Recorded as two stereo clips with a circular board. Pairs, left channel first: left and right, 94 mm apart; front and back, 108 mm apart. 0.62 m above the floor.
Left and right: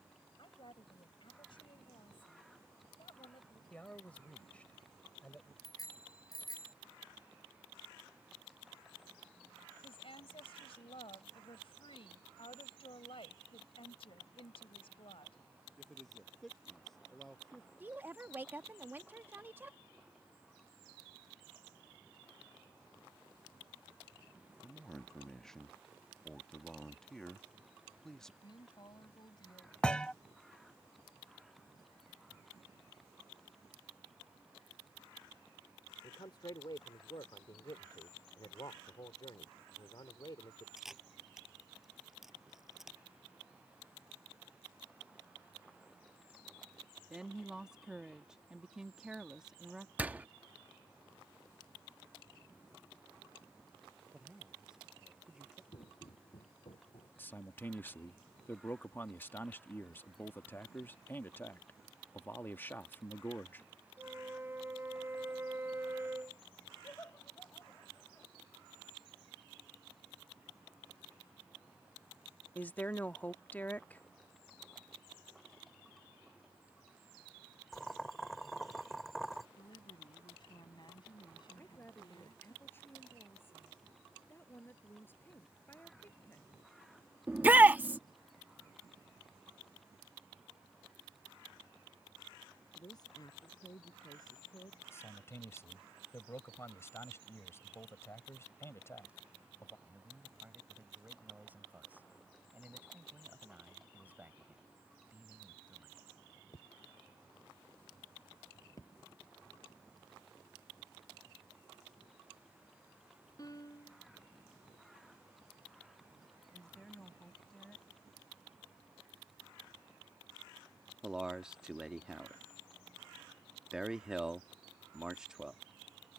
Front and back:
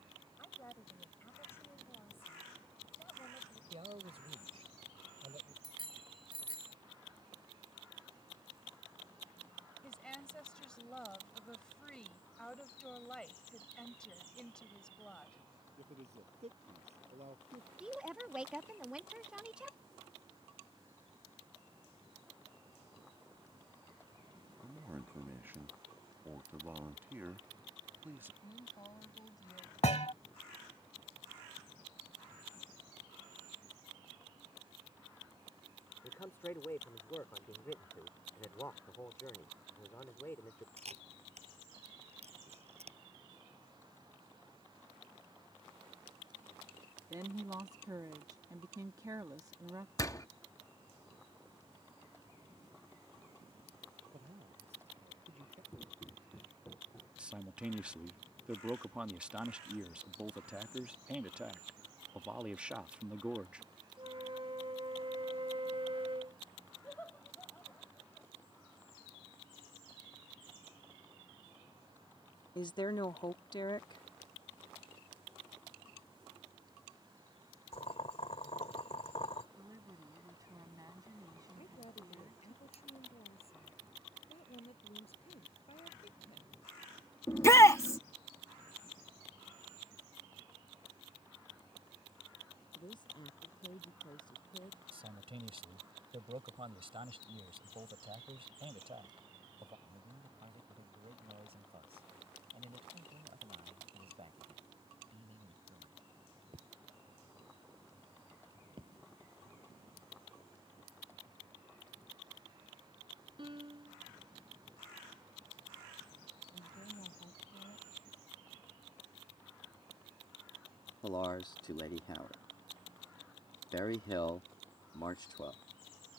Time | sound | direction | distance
0.4 | a woman speaking | 65° left | ?
3.7 | a man speaking | 165° left | ?
5.6 | a bicycle bell | 140° left | ?
9.8 | a woman speaking | 80° left | ?
15.8 | a man speaking | 175° left | ?
17.8 | a woman speaking | 115° right | ?
24.6 | a man speaking | 160° left | ?
28.4 | a woman speaking | 55° left | ?
29.8 | a thud | 10° left | ?
36.0 | a man speaking | 60° left | ?
40.8 | a camera shutter | 175° right | ?
47.1 | a woman speaking | 165° right | ?
50.0 | a door slam | 25° right | ?
54.1 | a man speaking | 170° right | ?
55.7 | footsteps | 80° left | ?
57.2 | a man speaking | 115° left | ?
64.0 | a flute | 150° right | ?
66.8 | laughter | 60° left | ?
72.5 | a woman speaking | 25° left | ?
77.7 | boiling | straight ahead | ?
79.6 | a woman speaking | 125° left | ?
81.6 | a woman speaking | 25° left | ?
87.3 | a shout | 35° right | ?
92.8 | a woman speaking | 45° left | ?
94.9 | a man speaking | 150° left | ?
99.9 | a man speaking | 160° right | ?
106.5 | hammering | 145° left | ?
113.4 | a piano | 140° left | ?
116.5 | a woman speaking | 5° left | ?
121.0 | a man speaking | 10° right | ?